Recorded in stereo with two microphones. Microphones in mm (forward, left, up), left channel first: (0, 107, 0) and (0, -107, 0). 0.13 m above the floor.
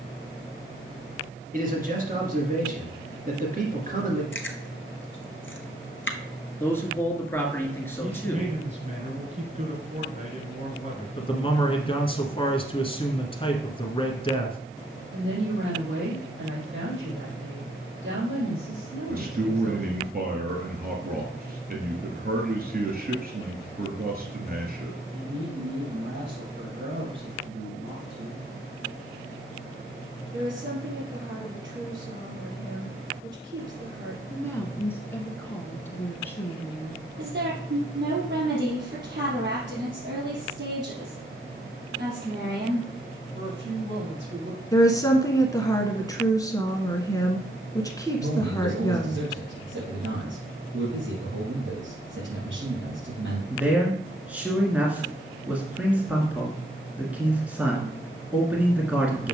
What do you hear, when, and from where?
1.5 s a man speaking: 40° right (ahead or behind), 2 m
4.3 s chewing: 60° left (ahead or behind), 0.8 m
6.6 s a man speaking: 10° left (ahead or behind), 1.5 m
8.0 s a man speaking: 35° right (ahead or behind), 2.0 m
11.2 s a man speaking: 25° left (ahead or behind), 1.2 m
15.1 s a woman speaking: 65° right (ahead or behind), 5 m
19.1 s a man speaking: 45° right (ahead or behind), 1.7 m
25.1 s a man speaking: 65° right (ahead or behind), 3 m
30.3 s a woman speaking: 65° right (ahead or behind), 3 m
34.3 s a woman speaking: 10° left (ahead or behind), 1.1 m
37.2 s a woman speaking: 65° right (ahead or behind), 2.5 m
43.3 s a woman speaking: 60° right (ahead or behind), 3 m
44.7 s a woman speaking: 15° left (ahead or behind), 1.2 m
48.2 s a man speaking: 60° right (ahead or behind), 3.5 m
53.5 s a man speaking: 5° right (ahead or behind), 1.8 m